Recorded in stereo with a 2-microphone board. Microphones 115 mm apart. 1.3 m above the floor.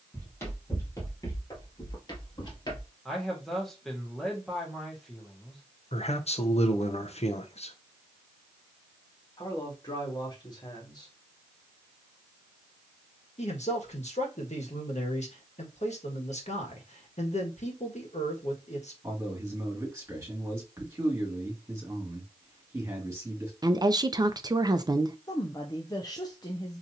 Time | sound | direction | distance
0.1 | running footsteps | 20° left (ahead or behind) | 2.5 m
3.0 | a man speaking | 5° left (ahead or behind) | 1.9 m
5.9 | a man speaking | 70° left (ahead or behind) | 0.8 m
9.4 | a man speaking | 40° left (ahead or behind) | 1.9 m
13.4 | a man speaking | 85° left | 1.4 m
19.0 | a man speaking | 25° right (ahead or behind) | 2.5 m
23.6 | a woman speaking | 35° right (ahead or behind) | 0.5 m
25.3 | a woman speaking | 35° left (ahead or behind) | 0.7 m